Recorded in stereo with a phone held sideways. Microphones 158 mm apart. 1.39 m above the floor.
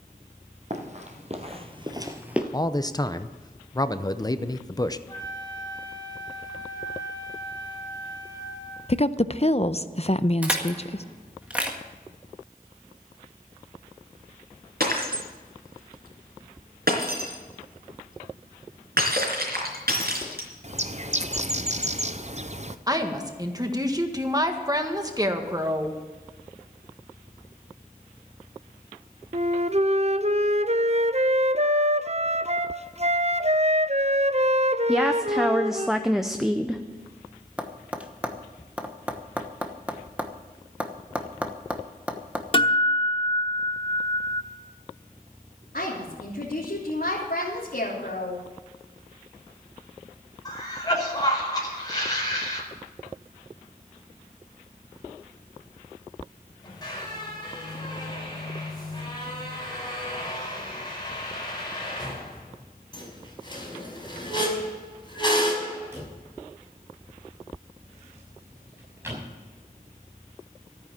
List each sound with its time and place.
0.7 s running footsteps: 45° right (ahead or behind), 3 m; by 2.4 s 5° right (ahead or behind), 1.4 m
2.5 s a man speaking: 25° left (ahead or behind), 0.6 m
5.1 s a flute: 25° left (ahead or behind), 6 m
8.9 s a woman speaking: 40° left (ahead or behind), 0.6 m
10.4 s crushing: 10° right (ahead or behind), 1.8 m
14.8 s breaking glass: 75° right (ahead or behind), 4 m
20.6 s a bird: 45° right (ahead or behind), 0.7 m
22.9 s a woman speaking: 25° right (ahead or behind), 1.7 m
29.3 s a flute: 45° right (ahead or behind), 0.6 m
34.9 s a woman speaking: 5° right (ahead or behind), 0.6 m
37.6 s tapping: 10° right (ahead or behind), 1.1 m
42.5 s a guitar: 35° left (ahead or behind), 1.1 m
45.7 s a woman speaking: 75° left (ahead or behind), 3 m
50.5 s a cough: 25° left (ahead or behind), 4.5 m
56.6 s a squeak: 25° left (ahead or behind), 5 m
62.9 s a squeak: 30° left (ahead or behind), 5.5 m
65.9 s a drawer: 15° right (ahead or behind), 6.5 m